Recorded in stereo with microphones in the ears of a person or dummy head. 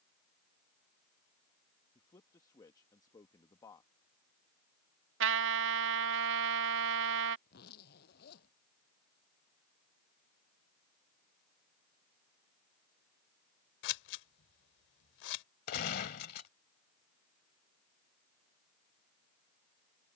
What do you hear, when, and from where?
1.9 s a man speaking: 20° left (ahead or behind)
5.2 s a trumpet: 70° right (ahead or behind)
7.5 s a zipper: 55° left (ahead or behind)
13.8 s scissors: 60° left (ahead or behind)
15.7 s a gunshot: 55° left (ahead or behind)